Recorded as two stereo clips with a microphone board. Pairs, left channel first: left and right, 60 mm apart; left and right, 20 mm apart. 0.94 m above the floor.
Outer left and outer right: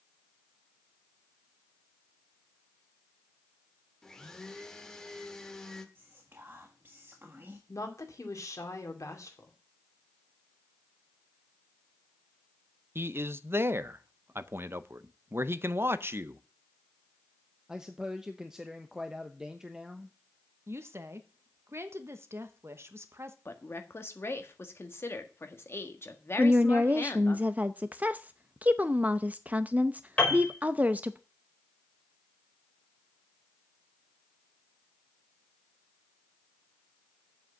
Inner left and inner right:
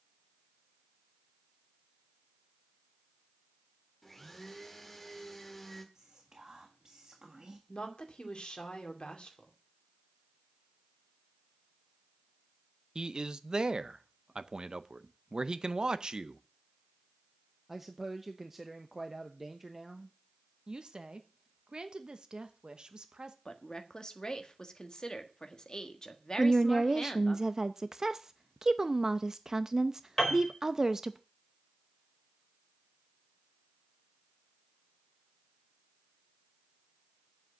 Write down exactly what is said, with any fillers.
Stop screaming. Not that he was shy or bashful. He is there, I pointed upward, where he can watch you. I suppose you consider him quite out of danger now? You say. Granted this death wish was pressed. But reckless Rafe was considered for his age a very When your smart narrations hand. have had success, keep a modest countenance, leave others to...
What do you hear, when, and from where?
4.0 s a blender: 5° left (ahead or behind), 1.4 m
6.0 s whispering: 40° right (ahead or behind), 1.3 m
7.7 s a woman speaking: 60° left (ahead or behind), 2.5 m
12.9 s a man speaking: 40° right (ahead or behind), 0.6 m
17.7 s a man speaking: 10° right (ahead or behind), 0.8 m
20.7 s a woman speaking: 45° right (ahead or behind), 1.2 m
23.4 s a woman speaking: 40° left (ahead or behind), 1.5 m
26.4 s a woman speaking: 25° right (ahead or behind), 0.6 m
30.2 s a piano: 20° left (ahead or behind), 5 m